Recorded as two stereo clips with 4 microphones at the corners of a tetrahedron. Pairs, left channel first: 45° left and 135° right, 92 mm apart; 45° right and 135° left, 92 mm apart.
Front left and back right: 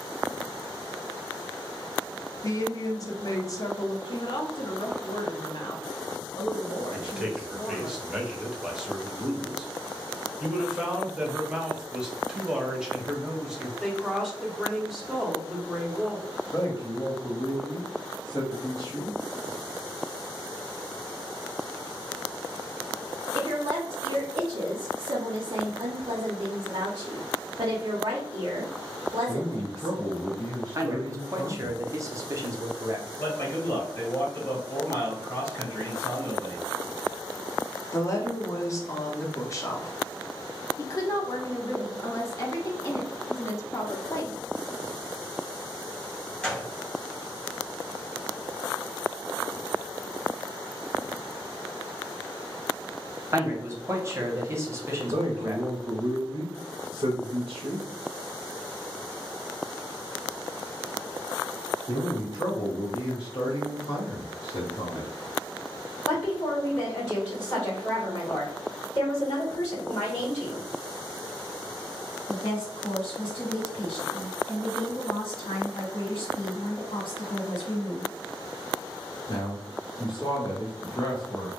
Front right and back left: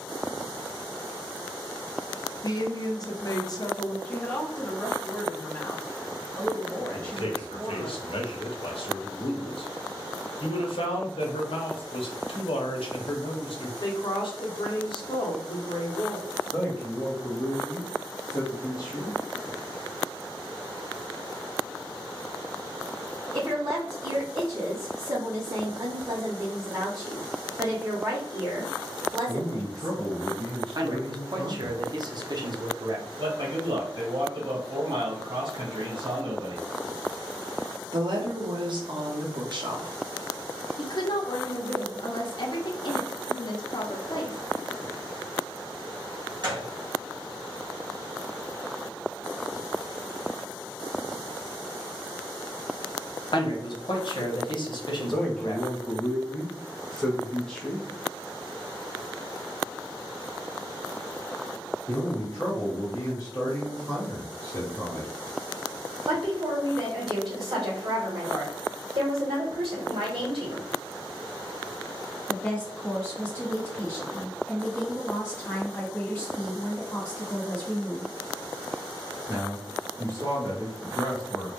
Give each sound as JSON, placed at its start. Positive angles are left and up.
{"t": 2.4, "sound": "a woman speaking", "azimuth_deg": 0, "distance_m": 0.5}
{"t": 4.0, "sound": "a woman speaking", "azimuth_deg": 30, "distance_m": 0.6}
{"t": 6.9, "sound": "a man speaking", "azimuth_deg": -50, "distance_m": 0.8}
{"t": 13.8, "sound": "a woman speaking", "azimuth_deg": -45, "distance_m": 0.6}
{"t": 16.5, "sound": "a man speaking", "azimuth_deg": 5, "distance_m": 0.9}
{"t": 23.3, "sound": "a woman speaking", "azimuth_deg": -170, "distance_m": 0.6}
{"t": 29.3, "sound": "a man speaking", "azimuth_deg": 110, "distance_m": 1.2}
{"t": 30.8, "sound": "a man speaking", "azimuth_deg": 170, "distance_m": 0.5}
{"t": 33.2, "sound": "a man speaking", "azimuth_deg": 105, "distance_m": 1.2}
{"t": 37.9, "sound": "a woman speaking", "azimuth_deg": 100, "distance_m": 0.8}
{"t": 40.8, "sound": "a woman speaking", "azimuth_deg": -10, "distance_m": 0.6}
{"t": 46.4, "sound": "a gunshot", "azimuth_deg": 120, "distance_m": 0.8}
{"t": 53.3, "sound": "a man speaking", "azimuth_deg": -75, "distance_m": 0.7}
{"t": 55.1, "sound": "a man speaking", "azimuth_deg": -135, "distance_m": 0.6}
{"t": 61.9, "sound": "a man speaking", "azimuth_deg": 25, "distance_m": 0.9}
{"t": 66.1, "sound": "a woman speaking", "azimuth_deg": 105, "distance_m": 1.1}
{"t": 72.3, "sound": "a woman speaking", "azimuth_deg": 30, "distance_m": 1.3}
{"t": 79.3, "sound": "a man speaking", "azimuth_deg": 80, "distance_m": 0.8}